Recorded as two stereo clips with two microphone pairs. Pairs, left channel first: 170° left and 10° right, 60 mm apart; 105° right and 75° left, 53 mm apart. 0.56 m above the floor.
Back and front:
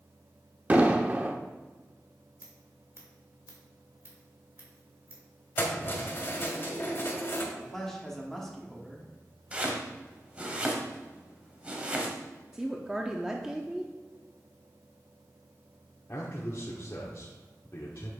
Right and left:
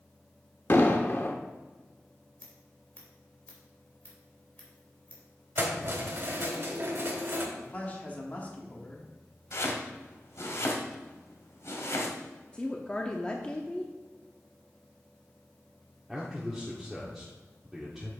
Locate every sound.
0.7 s an explosion: 70° right, 0.8 m
2.4 s scissors: 55° right, 2.5 m
5.6 s keys jangling: 115° left, 1.8 m
7.5 s a man speaking: 115° right, 1.4 m
9.5 s chopping: 80° right, 1.4 m
12.5 s a woman speaking: 75° right, 0.6 m
16.1 s a man speaking: 165° left, 1.1 m